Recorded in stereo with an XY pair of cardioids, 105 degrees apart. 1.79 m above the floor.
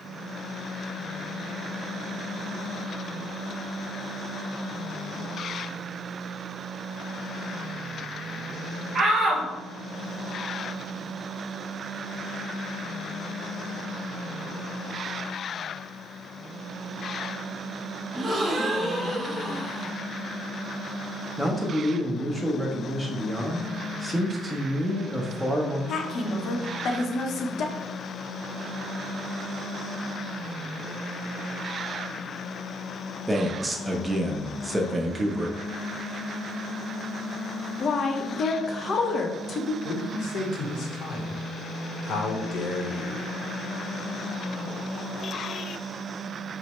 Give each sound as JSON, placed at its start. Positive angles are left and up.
{"t": 8.9, "sound": "a shout", "azimuth_deg": -55, "distance_m": 0.9}
{"t": 18.1, "sound": "a gasp", "azimuth_deg": -35, "distance_m": 0.7}
{"t": 21.4, "sound": "a man speaking", "azimuth_deg": 0, "distance_m": 0.6}
{"t": 25.9, "sound": "a woman speaking", "azimuth_deg": 55, "distance_m": 0.7}
{"t": 33.3, "sound": "a man speaking", "azimuth_deg": -15, "distance_m": 0.6}
{"t": 37.8, "sound": "a woman speaking", "azimuth_deg": 45, "distance_m": 0.6}
{"t": 39.8, "sound": "a man speaking", "azimuth_deg": 65, "distance_m": 1.0}